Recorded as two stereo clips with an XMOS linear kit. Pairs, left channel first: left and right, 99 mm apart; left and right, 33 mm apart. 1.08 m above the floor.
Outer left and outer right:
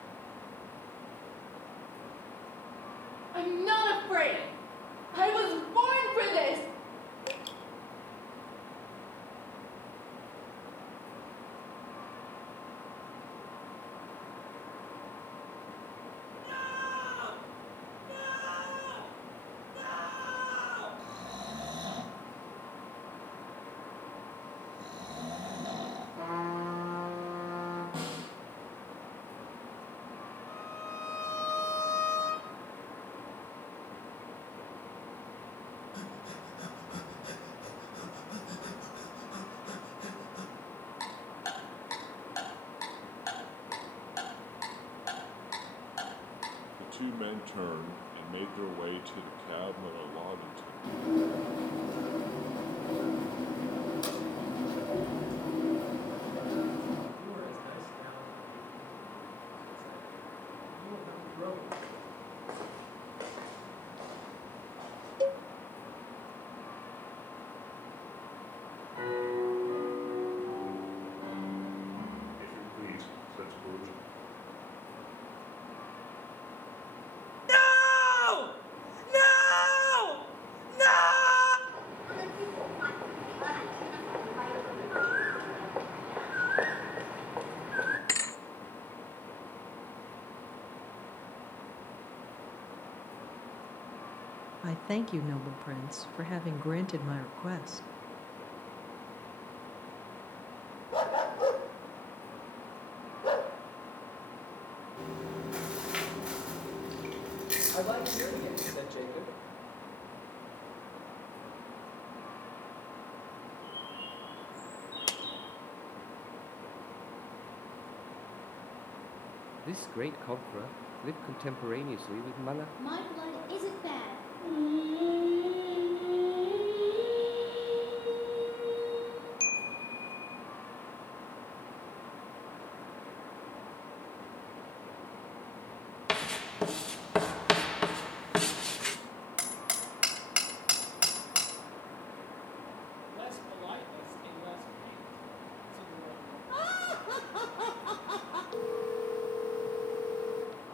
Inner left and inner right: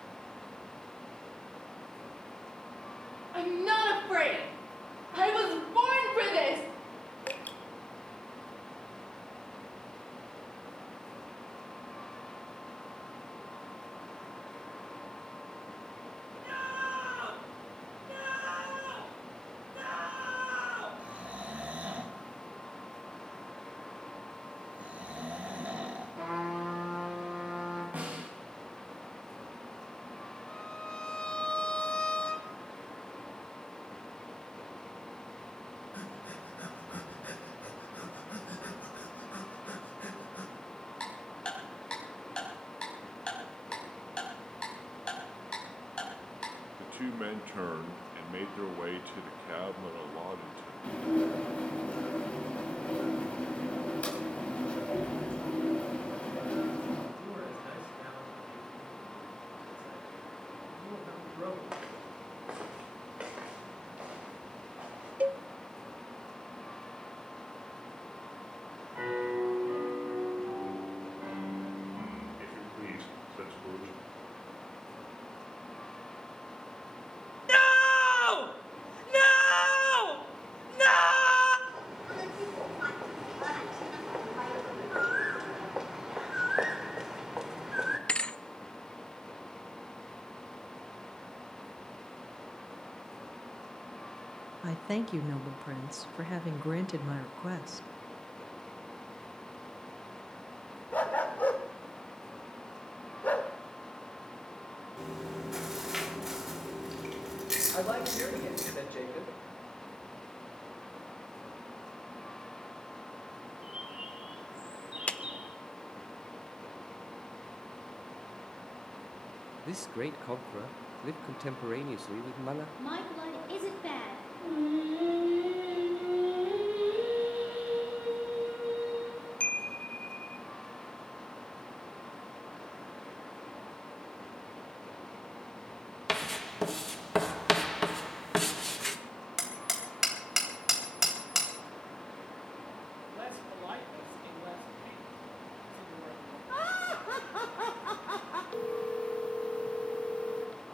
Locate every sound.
3.3 s a shout: 45° right (ahead or behind), 3 m; by 6.6 s 50° right (ahead or behind), 4.5 m
7.3 s dripping: 75° left (ahead or behind), 1.5 m
16.4 s a scream: 75° right (ahead or behind), 7 m
21.0 s snoring: 50° right (ahead or behind), 1.6 m
26.2 s a trumpet: 35° right (ahead or behind), 4.5 m
27.9 s a snare drum: 65° right (ahead or behind), 6 m
30.5 s a violin: 40° left (ahead or behind), 4 m
35.9 s breathing: 70° left (ahead or behind), 2 m
41.0 s ticking: 35° left (ahead or behind), 5.5 m
46.8 s a man speaking: 75° right (ahead or behind), 1.2 m
50.8 s dishes clattering: 50° left (ahead or behind), 5 m
57.2 s a man speaking: 60° right (ahead or behind), 6 m
61.7 s footsteps: 30° right (ahead or behind), 4.5 m; by 65.1 s 60° right (ahead or behind), 8 m
65.2 s a cowbell: 55° right (ahead or behind), 0.6 m
69.0 s a piano: 60° right (ahead or behind), 9 m
72.4 s a man speaking: 40° right (ahead or behind), 4.5 m
77.5 s a scream: 30° left (ahead or behind), 1.3 m
81.7 s a bird: 15° right (ahead or behind), 1.0 m
88.1 s a thud: 35° left (ahead or behind), 0.5 m
94.6 s a woman speaking: 5° right (ahead or behind), 0.7 m
100.9 s a dog barking: 65° left (ahead or behind), 1.6 m
105.0 s chewing: 15° right (ahead or behind), 1.9 m
107.7 s a woman speaking: 75° left (ahead or behind), 5 m
113.6 s a bird: 40° right (ahead or behind), 2 m
115.1 s a clap: 45° left (ahead or behind), 0.6 m
119.7 s a man speaking: 15° right (ahead or behind), 0.7 m
122.8 s a woman speaking: 40° left (ahead or behind), 2.5 m
124.4 s singing: 85° right, 5 m
129.4 s a chime: 50° left (ahead or behind), 0.6 m
136.1 s writing: 10° left (ahead or behind), 1.3 m
139.4 s hammering: 15° right (ahead or behind), 4 m
143.1 s a man speaking: 70° right (ahead or behind), 2.5 m
146.5 s laughter: 70° left (ahead or behind), 1.0 m
148.5 s a phone ringing: 50° left (ahead or behind), 0.7 m